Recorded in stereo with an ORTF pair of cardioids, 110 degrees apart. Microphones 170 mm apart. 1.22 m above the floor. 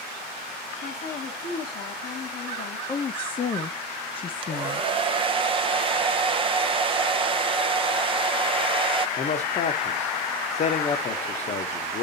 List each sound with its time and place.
0.8 s a woman speaking: 60° left, 1.2 m
2.9 s a woman speaking: 30° left, 0.5 m
4.4 s a hair dryer: 30° right, 0.6 m
9.2 s a man speaking: 40° left, 0.8 m